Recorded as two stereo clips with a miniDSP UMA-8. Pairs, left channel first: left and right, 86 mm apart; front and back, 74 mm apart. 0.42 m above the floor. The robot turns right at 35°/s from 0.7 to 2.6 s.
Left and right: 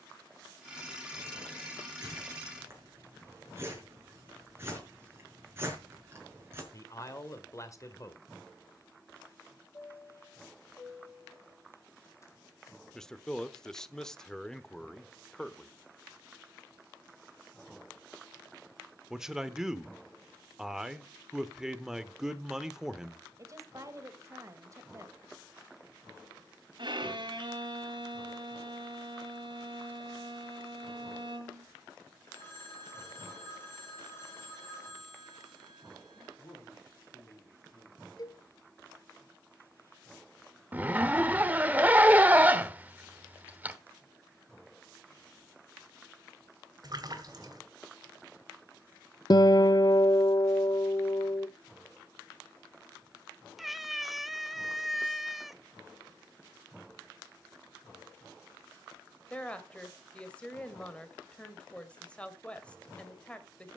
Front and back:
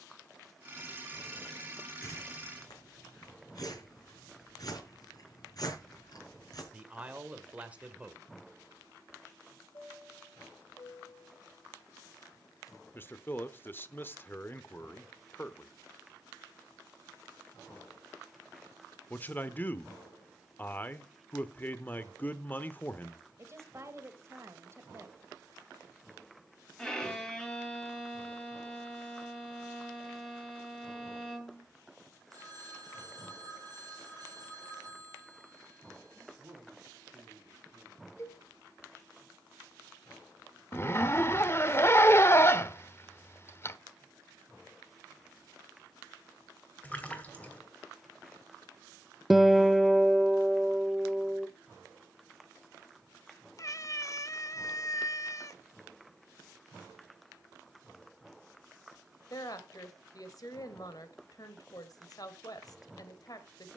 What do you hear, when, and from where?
2.0 s a whoosh: 50° right, 4.5 m; by 6.6 s 30° right, 4.5 m
6.7 s a man speaking: 115° left, 1.7 m
9.7 s a chime: 40° left, 1.4 m
12.9 s a man speaking: 15° left, 0.9 m
19.1 s a man speaking: 15° right, 0.9 m
23.4 s a woman speaking: 135° right, 1.7 m
26.8 s a violin: 80° right, 2.5 m
32.3 s a phone ringing: 150° left, 7 m
36.1 s a man speaking: 120° left, 7 m
38.2 s a cowbell: 50° left, 1.0 m
40.7 s a zipper: 30° right, 0.8 m
46.8 s a splash: 70° right, 2 m
49.3 s a guitar: 95° left, 0.6 m
53.6 s a cat meowing: 5° right, 0.7 m
59.3 s a woman speaking: 15° left, 1.9 m